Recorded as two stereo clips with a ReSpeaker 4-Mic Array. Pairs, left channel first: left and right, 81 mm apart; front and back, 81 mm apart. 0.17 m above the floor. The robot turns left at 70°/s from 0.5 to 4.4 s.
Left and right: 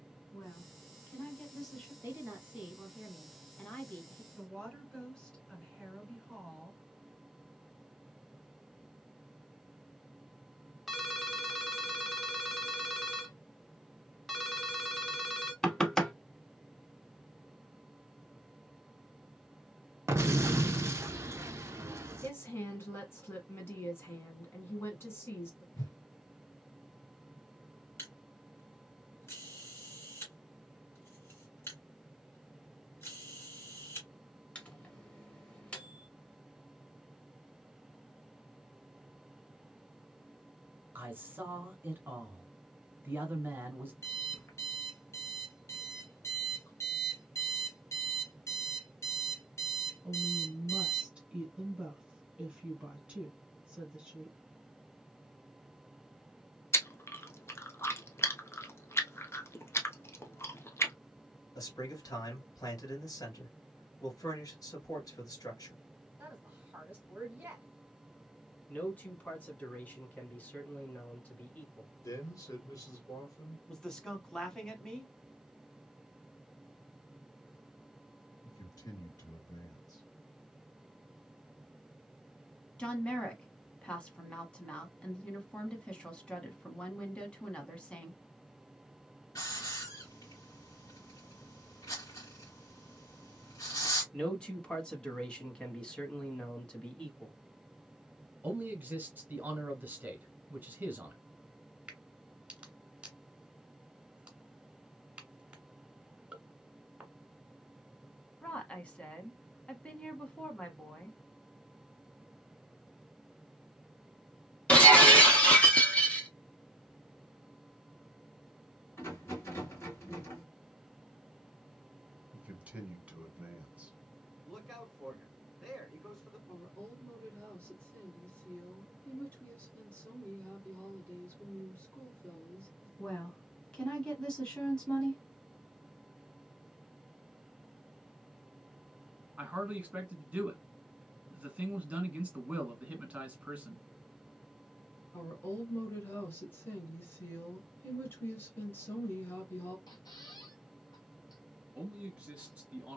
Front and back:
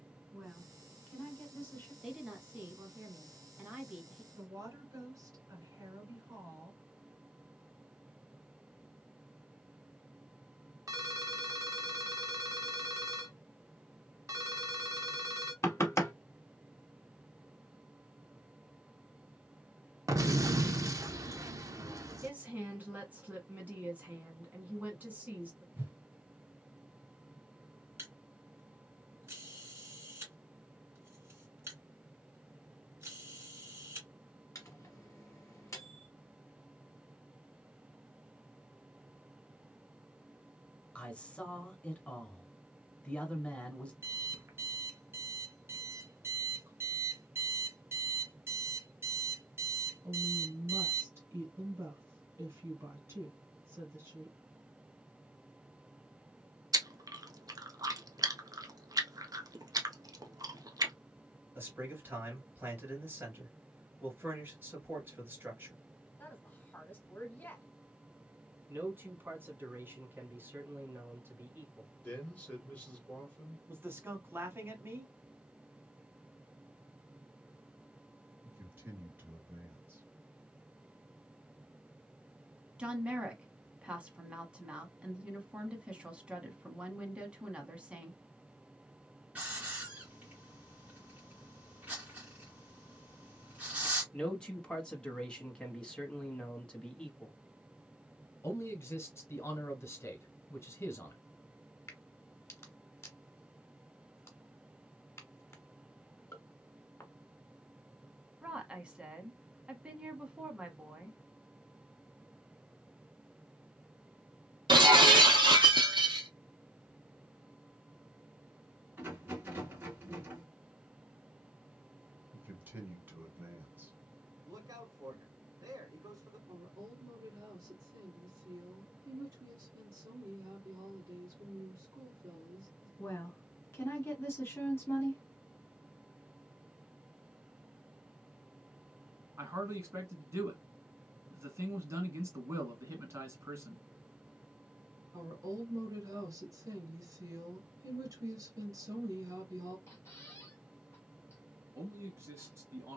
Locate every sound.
0.3 s a woman speaking: 90° left, 1.7 m; by 1.9 s 10° right, 1.7 m
2.0 s a woman speaking: 110° right, 1.2 m; by 4.2 s 100° left, 1.2 m
4.3 s a woman speaking: 170° left, 2 m; by 6.8 s 165° left, 2 m
10.9 s a ringtone: straight behind, 1.1 m
15.6 s knocking: 15° left, 0.8 m
20.1 s an explosion: 140° right, 0.6 m
22.2 s a woman speaking: 125° left, 1.5 m
25.7 s a whoosh: 120° left, 3 m
28.0 s a camera shutter: 135° left, 2.5 m
34.5 s a microwave: 25° left, 1.4 m
41.0 s a man speaking: 55° right, 1.3 m
44.0 s an alarm clock: 130° left, 0.9 m
50.0 s a woman speaking: 155° right, 1.3 m
56.7 s chewing: 145° left, 0.7 m
61.5 s a man speaking: 120° left, 2.5 m
66.2 s a woman speaking: 40° right, 1.8 m
68.7 s a man speaking: 140° left, 1.4 m
72.0 s a man speaking: 65° left, 2 m
73.7 s a man speaking: 160° left, 1.1 m
78.4 s a man speaking: 120° left, 2.5 m
82.8 s a woman speaking: 130° left, 1.1 m
89.3 s a hiss: 115° left, 2.5 m
94.1 s a man speaking: 50° left, 1.0 m
98.4 s a man speaking: 35° right, 1.4 m
101.9 s a crack: 25° right, 1.4 m
108.4 s a woman speaking: 125° left, 1.0 m
114.7 s breaking glass: 165° left, 1.0 m
119.0 s a rattle: 125° left, 2 m
122.3 s a man speaking: 145° right, 1.1 m
124.5 s a man speaking: 175° left, 1.9 m
126.5 s a woman speaking: 150° left, 1.9 m
133.0 s a woman speaking: 25° left, 1.9 m
139.4 s a man speaking: 160° right, 1.8 m
145.1 s a woman speaking: 145° left, 2 m
149.9 s a squeak: 55° left, 0.8 m
151.8 s a man speaking: 155° right, 1.9 m